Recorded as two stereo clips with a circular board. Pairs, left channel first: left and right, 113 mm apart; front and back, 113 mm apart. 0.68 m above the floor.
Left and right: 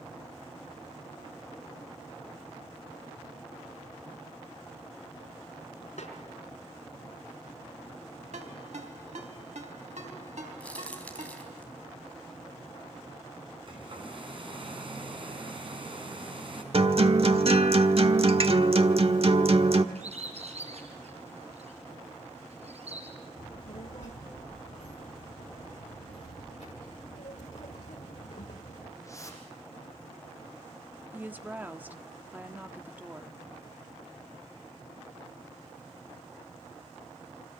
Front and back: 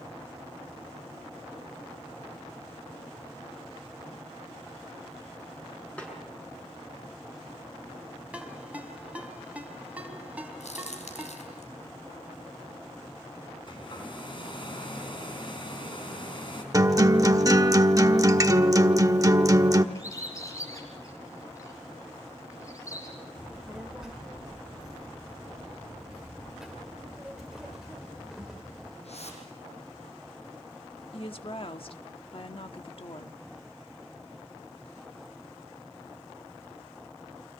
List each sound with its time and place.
6.0 s a snare drum: 80° left, 6 m
8.3 s a ringtone: 100° right, 4 m
10.6 s a crack: 10° left, 4.5 m
13.7 s a hair dryer: 45° right, 5 m
16.7 s a guitar: 120° right, 1.1 m
19.9 s a bird: 65° right, 4 m
23.4 s a child speaking: 95° left, 1.7 m
29.0 s a whoosh: 25° left, 5 m
31.1 s a woman speaking: 20° right, 1.4 m